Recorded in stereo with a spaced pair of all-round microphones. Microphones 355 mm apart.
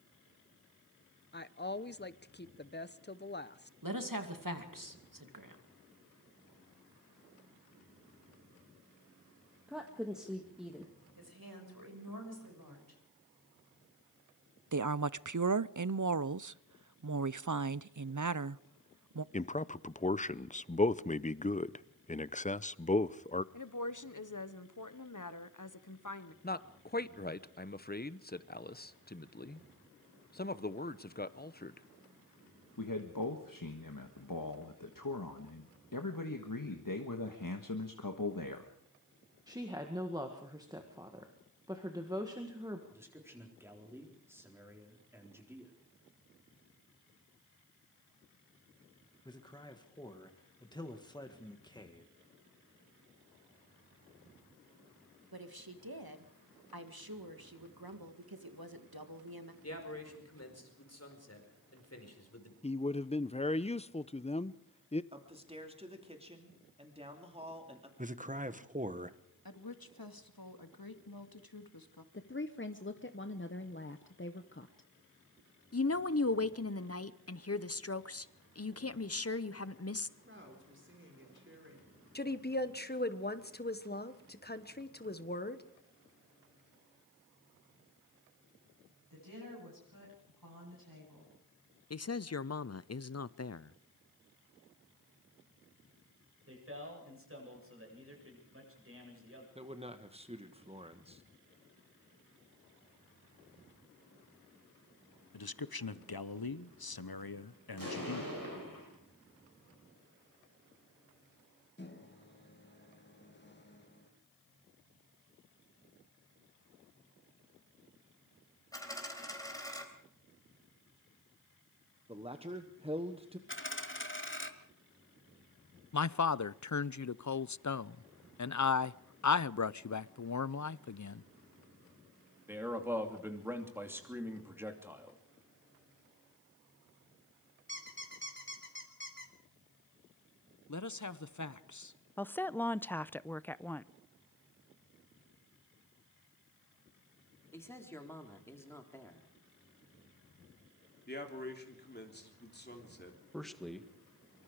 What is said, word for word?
I always like to keep the best till the last. Let us have the facts, said Graham. Scott couldn't sleep either. His hands were enormously large. They are much purer in morals, more refined in matter. More in proper proportions, both may be good. In excess, both are... An abortion is as important a matter as a confinement. Not quite right, I'm afraid, said Alice timidly. Some of the words have got altered. We had both seen them at the ball at the Turon, and everybody agreed they were the handsomest couple there. She had no love for her stepfather, but her devotion to her... description of Galilee, Samaria, and Judea. With a cry of horror, Attila fled from the cave. But if she did, I'm sure she would grumble because it wasn't double the amount. The operation commences with sunset and finishes with the... He would have been very useful to them. It... Up the stairs to the kitchen, and down the hall, and up... With a cry of horror. At which festival a great multitude was... The three friends looked at one another and laughed. They were caught. You know when you awaken in the night and hear the strokes, you can't be sure you haven't missed... Crowds were singing and cheering. Should he be untrue at once to his love, to country, to his word? The dinner was put upon the table. He says your mama is not there. They fell and stumbled so that neither could much damage the other. That would not have suited Florence. A description of Galilee, Samaria, and Judea. The latter held to... My father turned you to cold stone, and I, I have brought you back to warm life again. The air above had been rent by screaming projectile. Let us have the facts. I'll set Lon Taft at work at once. He says your mama is not there. The aberration commenced with sunset. Firstly,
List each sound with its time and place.
1.3 s a woman speaking: 30° left (ahead or behind), 0.8 m
3.8 s a man speaking: 65° right (ahead or behind), 2.5 m
9.7 s a woman speaking: centre (ahead or behind), 1.8 m
11.2 s a woman speaking: 85° right, 6.5 m
14.7 s a woman speaking: 55° right (ahead or behind), 0.5 m
19.3 s a man speaking: 20° left (ahead or behind), 0.6 m
23.5 s a woman speaking: 60° left (ahead or behind), 1.3 m
26.4 s a man speaking: 25° left (ahead or behind), 0.9 m
32.8 s a man speaking: 65° left (ahead or behind), 1.5 m
39.5 s a woman speaking: 10° right (ahead or behind), 1.8 m
42.9 s a man speaking: 5° right (ahead or behind), 4 m
49.2 s a man speaking: 10° left (ahead or behind), 1.7 m
55.3 s a woman speaking: 80° right, 2 m
59.6 s a man speaking: 45° left (ahead or behind), 5 m
62.6 s a man speaking: 20° left (ahead or behind), 0.5 m
65.1 s a man speaking: 15° right (ahead or behind), 3 m
68.0 s a man speaking: 20° right (ahead or behind), 1.1 m
69.5 s a woman speaking: 75° left (ahead or behind), 2 m
72.1 s a woman speaking: 35° left (ahead or behind), 1.0 m
75.7 s a woman speaking: 40° left (ahead or behind), 0.9 m
80.2 s a woman speaking: 35° right (ahead or behind), 5 m
82.2 s a woman speaking: 25° left (ahead or behind), 1.4 m
89.1 s a woman speaking: 70° right (ahead or behind), 9.5 m
91.9 s a man speaking: 45° left (ahead or behind), 0.5 m
96.5 s a man speaking: 35° right (ahead or behind), 8 m
99.5 s a man speaking: 15° right (ahead or behind), 1.3 m
105.3 s a man speaking: 85° left, 1.0 m
107.7 s an explosion: 70° right (ahead or behind), 9 m
111.8 s a microwave: 30° left (ahead or behind), 1.9 m
118.7 s a dropped coin: 10° left (ahead or behind), 3.5 m
122.1 s a man speaking: 15° right (ahead or behind), 1.2 m
123.5 s a dropped coin: 35° left (ahead or behind), 1.6 m
125.9 s a man speaking: 55° left (ahead or behind), 0.5 m
132.5 s a man speaking: 5° right (ahead or behind), 3 m
137.7 s a squeak: 30° left (ahead or behind), 2.5 m
140.7 s a man speaking: 55° left (ahead or behind), 0.9 m
142.2 s a woman speaking: 5° left (ahead or behind), 0.5 m
147.5 s a man speaking: 5° left (ahead or behind), 3.5 m
151.1 s a man speaking: 30° left (ahead or behind), 3 m
153.3 s a man speaking: centre (ahead or behind), 1.6 m